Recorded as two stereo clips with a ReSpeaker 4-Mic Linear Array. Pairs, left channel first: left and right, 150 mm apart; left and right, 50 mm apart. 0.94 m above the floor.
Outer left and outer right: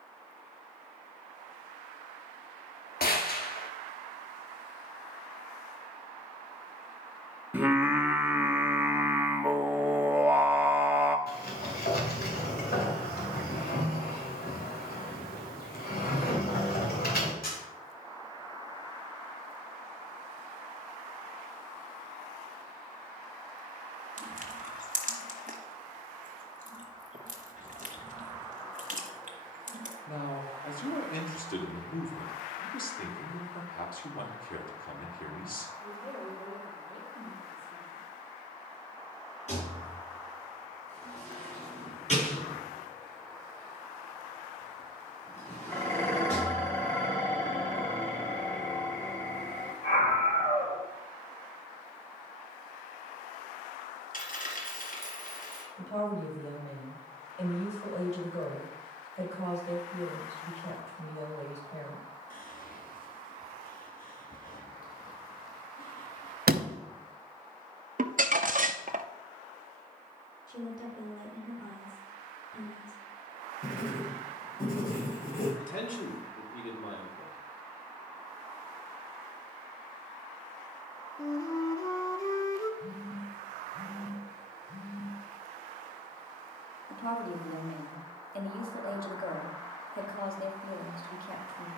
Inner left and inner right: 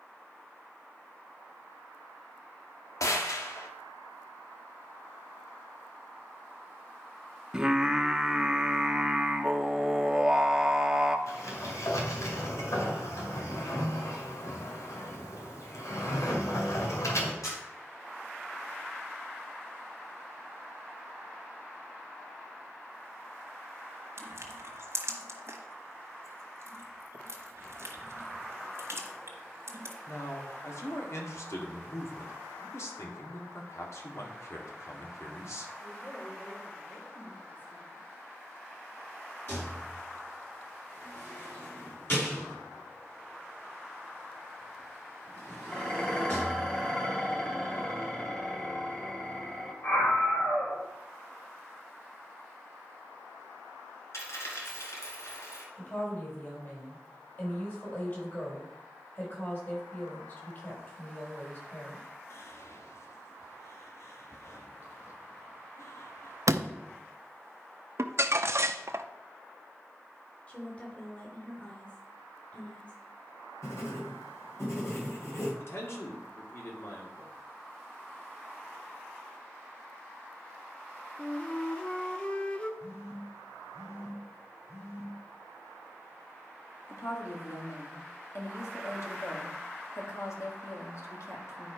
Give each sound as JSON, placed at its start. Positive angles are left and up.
{"t": 3.0, "sound": "a gunshot", "side_deg": 90, "distance_m": 1.1}
{"t": 7.5, "sound": "singing", "side_deg": -10, "distance_m": 0.7}
{"t": 11.3, "sound": "a sliding door", "side_deg": 85, "distance_m": 2.0}
{"t": 17.4, "sound": "a camera shutter", "side_deg": 75, "distance_m": 5.5}
{"t": 24.2, "sound": "crushing", "side_deg": -60, "distance_m": 1.3}
{"t": 30.1, "sound": "a man speaking", "side_deg": 65, "distance_m": 1.8}
{"t": 35.8, "sound": "a woman speaking", "side_deg": 40, "distance_m": 2.5}
{"t": 39.5, "sound": "a rattle", "side_deg": 50, "distance_m": 4.0}
{"t": 45.7, "sound": "dishes clattering", "side_deg": 20, "distance_m": 2.5}
{"t": 49.8, "sound": "a scream", "side_deg": 55, "distance_m": 4.0}
{"t": 54.1, "sound": "a dropped coin", "side_deg": 65, "distance_m": 2.5}
{"t": 55.8, "sound": "a woman speaking", "side_deg": 45, "distance_m": 5.0}
{"t": 62.3, "sound": "whispering", "side_deg": 65, "distance_m": 1.0}
{"t": 66.5, "sound": "a door slam", "side_deg": -80, "distance_m": 0.6}
{"t": 68.0, "sound": "crumpling", "side_deg": -60, "distance_m": 0.6}
{"t": 70.5, "sound": "a woman speaking", "side_deg": 30, "distance_m": 4.0}
{"t": 73.6, "sound": "writing", "side_deg": 70, "distance_m": 4.0}
{"t": 75.6, "sound": "a man speaking", "side_deg": 60, "distance_m": 2.5}
{"t": 81.2, "sound": "a flute", "side_deg": 25, "distance_m": 0.9}
{"t": 82.8, "sound": "a phone buzzing", "side_deg": 65, "distance_m": 3.0}
{"t": 86.9, "sound": "a woman speaking", "side_deg": 70, "distance_m": 1.9}